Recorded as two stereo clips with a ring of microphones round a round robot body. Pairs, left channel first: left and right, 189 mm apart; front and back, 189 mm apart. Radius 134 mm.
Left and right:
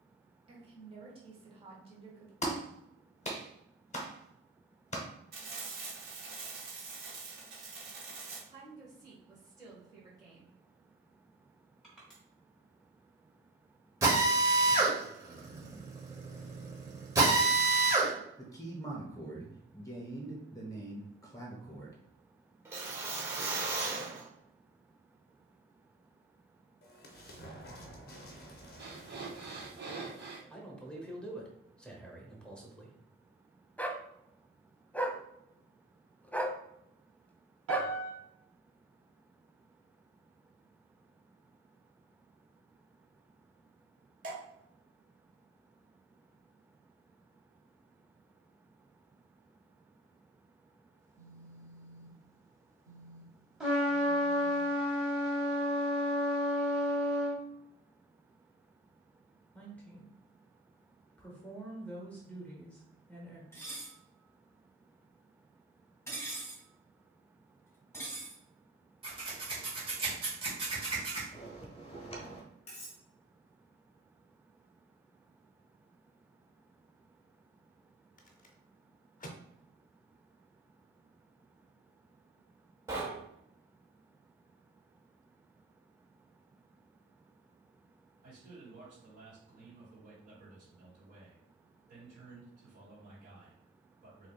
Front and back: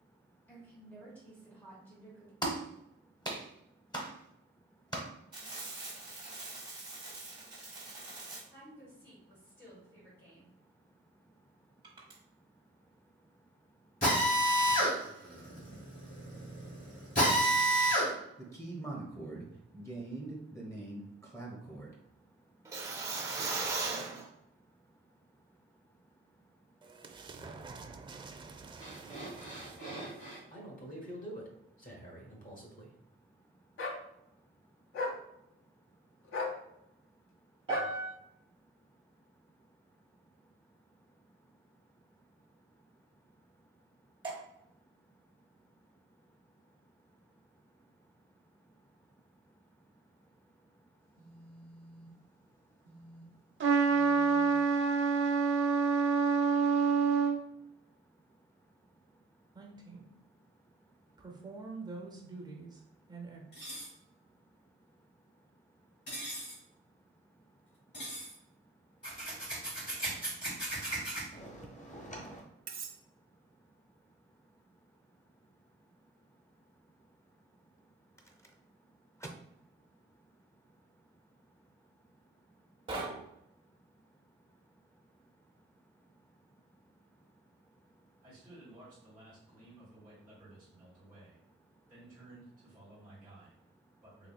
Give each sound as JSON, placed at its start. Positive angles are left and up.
{"t": 0.5, "sound": "a woman speaking", "azimuth_deg": -75, "distance_m": 1.0}
{"t": 2.4, "sound": "a clap", "azimuth_deg": 60, "distance_m": 1.0}
{"t": 5.3, "sound": "frying", "azimuth_deg": -95, "distance_m": 2.0}
{"t": 8.5, "sound": "a woman speaking", "azimuth_deg": -25, "distance_m": 2.0}
{"t": 11.8, "sound": "crushing", "azimuth_deg": 175, "distance_m": 1.6}
{"t": 14.0, "sound": "a drill", "azimuth_deg": -25, "distance_m": 1.7}
{"t": 18.4, "sound": "a man speaking", "azimuth_deg": 50, "distance_m": 1.1}
{"t": 22.6, "sound": "a whoosh", "azimuth_deg": -140, "distance_m": 0.7}
{"t": 26.8, "sound": "an explosion", "azimuth_deg": 120, "distance_m": 0.5}
{"t": 28.8, "sound": "breathing", "azimuth_deg": -60, "distance_m": 1.8}
{"t": 30.5, "sound": "a man speaking", "azimuth_deg": 5, "distance_m": 1.1}
{"t": 33.8, "sound": "a dog barking", "azimuth_deg": 5, "distance_m": 0.6}
{"t": 37.7, "sound": "a piano", "azimuth_deg": -110, "distance_m": 1.2}
{"t": 44.2, "sound": "dripping", "azimuth_deg": -120, "distance_m": 1.1}
{"t": 51.0, "sound": "a phone buzzing", "azimuth_deg": -20, "distance_m": 1.3}
{"t": 53.6, "sound": "a trumpet", "azimuth_deg": -175, "distance_m": 0.7}
{"t": 59.5, "sound": "a woman speaking", "azimuth_deg": 160, "distance_m": 0.8}
{"t": 63.5, "sound": "dishes clattering", "azimuth_deg": 15, "distance_m": 2.0}
{"t": 69.0, "sound": "scissors", "azimuth_deg": -55, "distance_m": 1.7}
{"t": 71.3, "sound": "a bell", "azimuth_deg": 35, "distance_m": 1.1}
{"t": 72.7, "sound": "cutlery clinking", "azimuth_deg": 150, "distance_m": 0.7}
{"t": 78.2, "sound": "a rattle", "azimuth_deg": 70, "distance_m": 0.6}
{"t": 82.9, "sound": "knocking", "azimuth_deg": -155, "distance_m": 0.7}
{"t": 88.2, "sound": "a man speaking", "azimuth_deg": -100, "distance_m": 1.9}